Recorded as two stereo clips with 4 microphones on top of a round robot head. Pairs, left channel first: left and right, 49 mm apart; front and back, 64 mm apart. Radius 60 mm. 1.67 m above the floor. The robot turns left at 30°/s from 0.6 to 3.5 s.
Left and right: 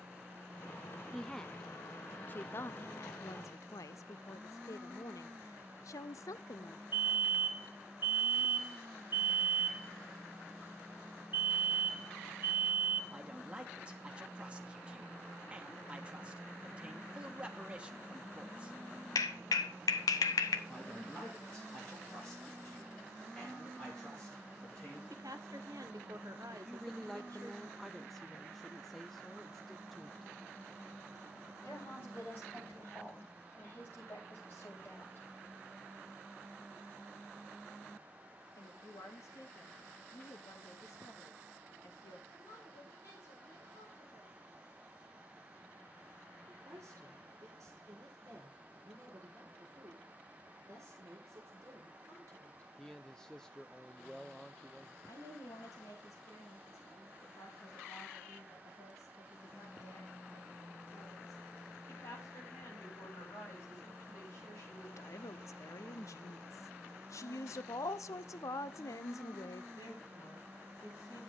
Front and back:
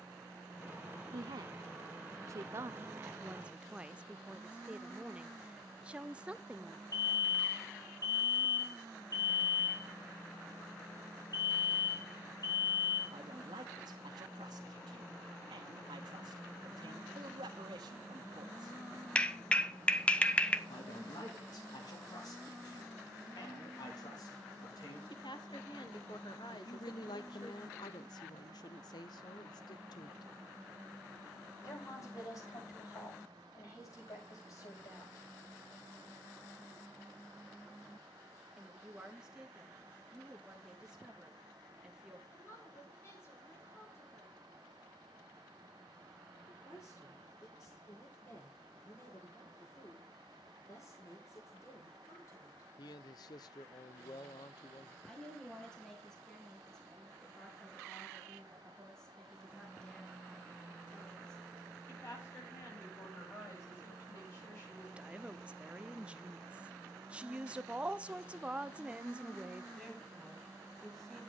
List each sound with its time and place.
1.1 s a woman speaking: straight behind, 0.5 m; by 6.8 s 105° left, 0.5 m
6.9 s a fire alarm: 35° right, 2.5 m
13.1 s a man speaking: 155° right, 1.3 m
19.1 s a clap: 70° left, 0.7 m
20.7 s a man speaking: 10° left, 3 m
25.1 s a woman speaking: 40° right, 0.8 m
26.5 s a woman speaking: straight ahead, 0.7 m
31.6 s a woman speaking: 30° left, 8.5 m
38.6 s a woman speaking: 100° left, 2.5 m
42.3 s a woman speaking: 45° left, 4.5 m
46.5 s a woman speaking: 50° right, 4.5 m
52.8 s a man speaking: 5° left, 0.6 m
55.1 s a woman speaking: 80° left, 3 m
61.9 s a woman speaking: 50° left, 8 m
65.0 s a woman speaking: 105° left, 0.7 m
69.8 s a woman speaking: 80° left, 6 m